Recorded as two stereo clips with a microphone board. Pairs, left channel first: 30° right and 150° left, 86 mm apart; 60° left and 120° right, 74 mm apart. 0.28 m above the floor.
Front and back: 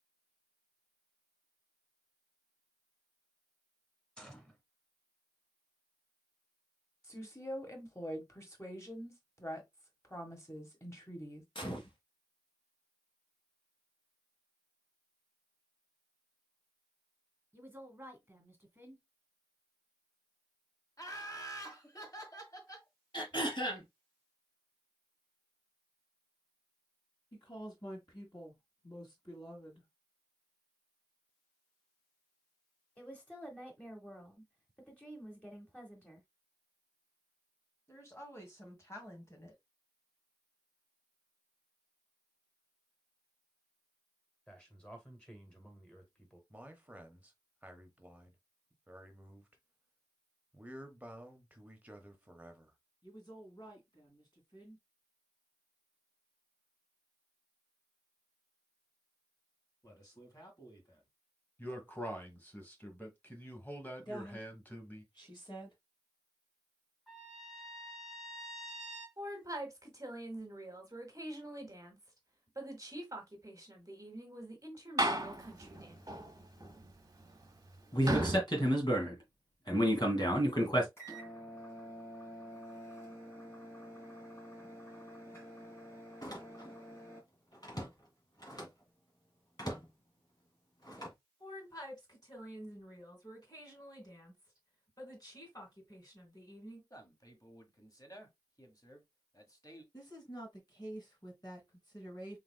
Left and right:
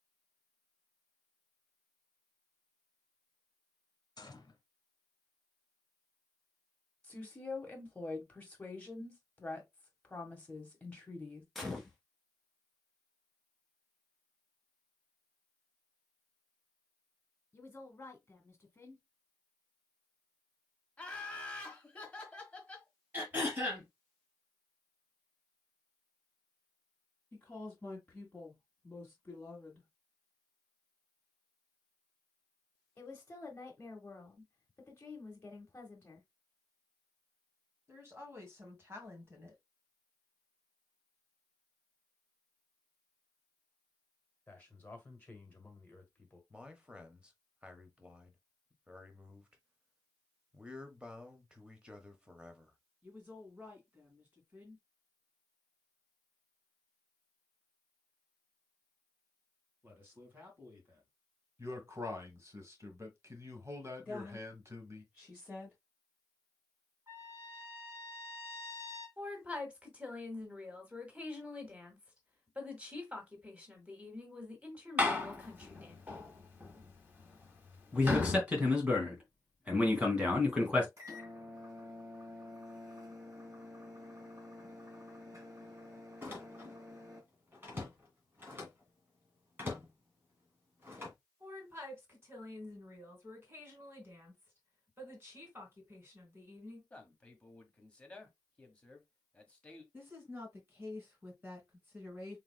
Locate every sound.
4.2 s a gunshot: 50° left, 0.9 m
7.0 s a woman speaking: straight ahead, 1.6 m
11.6 s a gunshot: 30° right, 1.4 m
17.5 s a woman speaking: 100° left, 1.2 m
21.0 s laughter: 5° right, 1.5 m
23.1 s throat clearing: 60° right, 3 m
27.3 s a woman speaking: 5° right, 1.8 m
33.0 s a woman speaking: 30° left, 1.0 m
37.9 s a woman speaking: 75° right, 2 m
44.5 s a man speaking: 30° left, 1.6 m
46.5 s a man speaking: 170° right, 0.9 m
53.0 s a woman speaking: 55° right, 2.5 m
59.8 s a man speaking: 65° right, 2.5 m
61.6 s a man speaking: 90° right, 1.3 m
64.0 s a woman speaking: 45° right, 3 m
67.1 s a trumpet: 125° right, 1.4 m
69.2 s a woman speaking: 175° left, 1.4 m
75.0 s a door slam: straight behind, 1.2 m
77.9 s a man speaking: 50° right, 2 m
81.0 s a microwave: 85° right, 2.5 m
86.2 s a door slam: 65° right, 1.8 m
91.4 s a woman speaking: 65° right, 3 m
96.9 s a man speaking: 10° right, 1.3 m
99.9 s a woman speaking: 65° right, 3 m